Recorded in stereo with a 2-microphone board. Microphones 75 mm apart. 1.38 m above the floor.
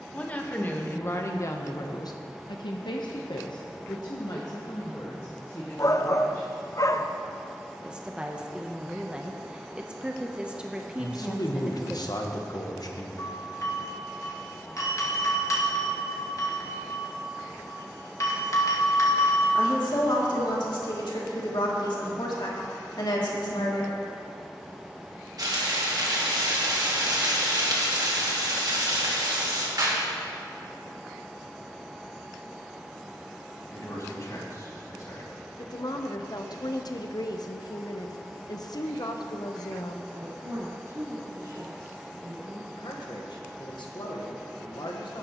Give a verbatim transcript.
One afternoon, in riding down the road, I came face to face with two mice hummingbirds seated in a cage. This device in real life, its purpose is to repeat We slowly Han's moved to the mimic side of the porch and I had so often wanted to take a trip through the Rockies on horseback, announced Miss Margaret. Universal checks, et cetera. The thermometer fell twenty-two degrees in a few minutes and soon dropped below zero. I performed two weekly checks, and the cartridge that exploded, the largest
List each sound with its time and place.
0.1 s a woman speaking: 20° left (ahead or behind), 1.4 m; by 6.5 s 35° left (ahead or behind), 2 m
5.8 s a shout: 45° left (ahead or behind), 0.7 m
7.8 s a woman speaking: 15° right (ahead or behind), 0.8 m
11.0 s a man speaking: 55° left (ahead or behind), 1.2 m
13.2 s a doorbell: 45° left (ahead or behind), 2 m
19.6 s a woman speaking: 80° left, 2.5 m
25.4 s frying: 60° right (ahead or behind), 1.9 m
29.8 s a clap: 55° right (ahead or behind), 3 m
33.7 s a man speaking: 45° left (ahead or behind), 2.5 m
35.6 s a woman speaking: 60° left (ahead or behind), 0.9 m
40.1 s a woman speaking: 50° right (ahead or behind), 4 m
42.7 s a man speaking: 80° left, 1.2 m